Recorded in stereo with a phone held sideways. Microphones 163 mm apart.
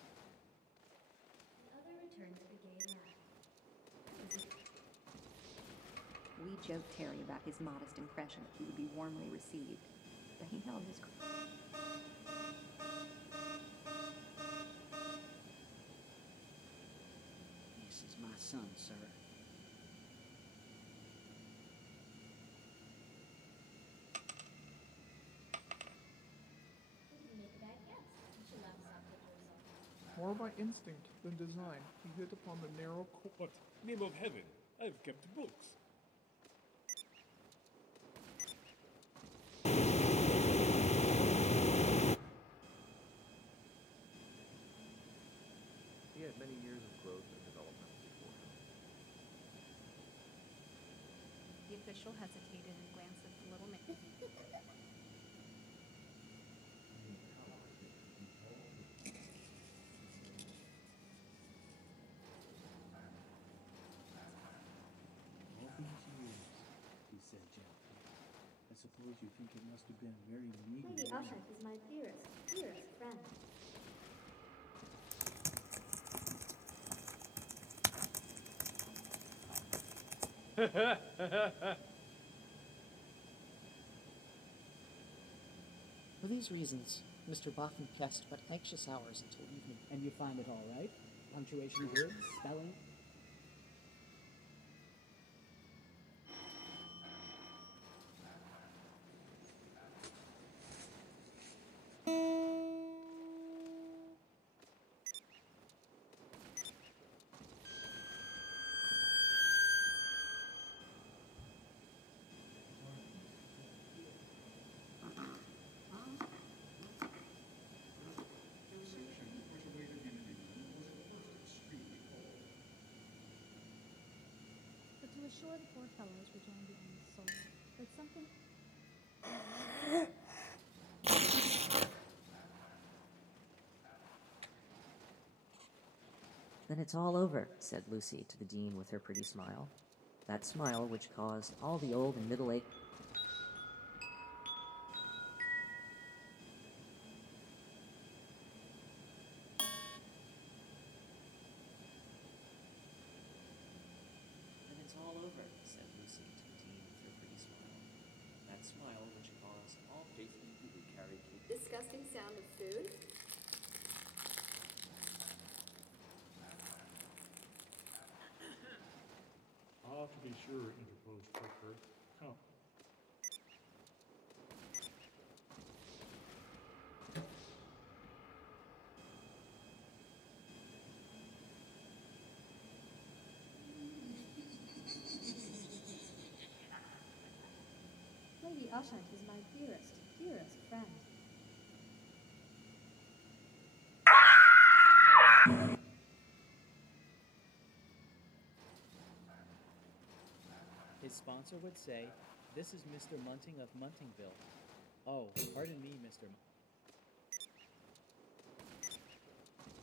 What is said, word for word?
The other returned to the gay laugh. We joked Terry about his modest impression that he would be warmly received, but he held his ground. This is my son, sir. More by instinct than design, he hit upon the narrow court. What? Name of heaven, I've kept books. He had many years of growth and development before him. The official hesitated and glanced at the little man. He said gently. I suppose you think it must have been very meager. Lady Ushant is my dearest, dearest friend. For these reasons, Mister Boffin guessed but anxious hours until evening. And you find it all right? Punctuation good? Spelling? To assure the poor fellows rejoined the end soul that something Then it's all over, said Lucy to the dean with her pretty smile. That smile which caused all the old and middle-aged all over, said Lucy to the dean with her pretty smile. That smile which caused all faithful people who carried cake. Disgusting sound of food? Ah, to be sure, interposed Tucker. Come. Lady Ushant is my dearest, dearest friend. His sponsor would say, "This is Mister Munting of Muntingville." Oh, pardon me, Mister M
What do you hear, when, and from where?
1.6 s a woman speaking: 75° right (ahead or behind), 7.5 m
4.5 s a dropped coin: 60° left (ahead or behind), 3 m
6.4 s a woman speaking: centre (ahead or behind), 1.3 m
11.2 s an alarm: 15° right (ahead or behind), 7 m
17.8 s a man speaking: 5° right (ahead or behind), 1.1 m
24.1 s a dropped coin: 45° right (ahead or behind), 0.6 m
27.1 s a woman speaking: 65° right (ahead or behind), 3.5 m
30.2 s a woman speaking: 10° left (ahead or behind), 0.8 m
33.4 s a man speaking: 45° left (ahead or behind), 0.8 m
39.6 s a hiss: 40° left (ahead or behind), 0.6 m
46.1 s a man speaking: 10° right (ahead or behind), 0.8 m
51.7 s a woman speaking: centre (ahead or behind), 1.4 m
53.9 s a giggle: 35° right (ahead or behind), 2.0 m
56.9 s a man speaking: 75° right (ahead or behind), 7 m
59.0 s a bird: 55° right (ahead or behind), 9 m
65.5 s a man speaking: 70° left (ahead or behind), 1.6 m
70.8 s a woman speaking: 10° left (ahead or behind), 2.5 m
75.1 s typing on a keyboard: 15° right (ahead or behind), 0.7 m
80.6 s laughter: centre (ahead or behind), 0.6 m
86.2 s a man speaking: 30° left (ahead or behind), 0.7 m
89.9 s a man speaking: 50° left (ahead or behind), 0.7 m
91.7 s a bird: 60° left (ahead or behind), 1.8 m
96.2 s a phone ringing: 15° right (ahead or behind), 1.9 m
99.1 s footsteps: 70° right (ahead or behind), 5.5 m; by 102.0 s 65° right (ahead or behind), 4 m
102.1 s a guitar: 40° right (ahead or behind), 0.6 m
107.7 s a violin: 80° right, 3.5 m
111.4 s a thud: 5° left (ahead or behind), 0.8 m
112.8 s a man speaking: 20° right (ahead or behind), 7 m
115.0 s chopping: 20° right (ahead or behind), 3 m
118.7 s a man speaking: 75° right (ahead or behind), 7 m
125.0 s a woman speaking: 20° right (ahead or behind), 1.0 m
127.3 s a clink: 55° left (ahead or behind), 0.5 m
129.2 s breathing: 15° left (ahead or behind), 0.5 m
131.0 s tearing paper: 35° right (ahead or behind), 0.9 m
134.4 s a squeak: 35° right (ahead or behind), 1.0 m
136.7 s a man speaking: 15° left (ahead or behind), 0.6 m
142.7 s a chime: 50° right (ahead or behind), 6 m
149.6 s a bell: 5° left (ahead or behind), 0.9 m
154.7 s a man speaking: 45° right (ahead or behind), 2.0 m
160.2 s a man speaking: 10° left (ahead or behind), 2.5 m
161.5 s crumpling: 10° right (ahead or behind), 1.6 m
168.2 s throat clearing: 10° right (ahead or behind), 2.5 m
169.8 s a man speaking: 35° left (ahead or behind), 2.5 m
171.3 s a clap: 40° right (ahead or behind), 9 m
177.1 s a microwave: 80° left, 2.5 m
183.5 s laughter: 55° right (ahead or behind), 9.5 m
188.4 s a woman speaking: 20° left (ahead or behind), 2 m
194.1 s a scream: 15° left (ahead or behind), 0.5 m
201.0 s a man speaking: 55° left (ahead or behind), 0.7 m
205.4 s a clunk: 70° right (ahead or behind), 1.3 m